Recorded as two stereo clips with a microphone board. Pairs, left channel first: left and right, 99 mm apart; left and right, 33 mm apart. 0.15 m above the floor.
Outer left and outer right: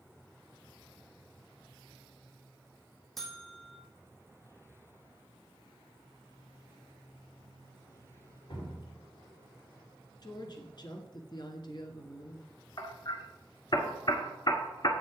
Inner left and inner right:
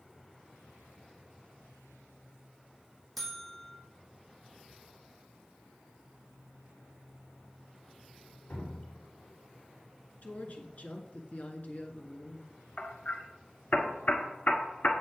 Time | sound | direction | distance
3.2 | a buzzer | centre (ahead or behind) | 1.9 m
8.5 | dripping | 60° left (ahead or behind) | 3 m
10.2 | a woman speaking | 50° left (ahead or behind) | 1.6 m
12.8 | hammering | 50° left (ahead or behind) | 1.1 m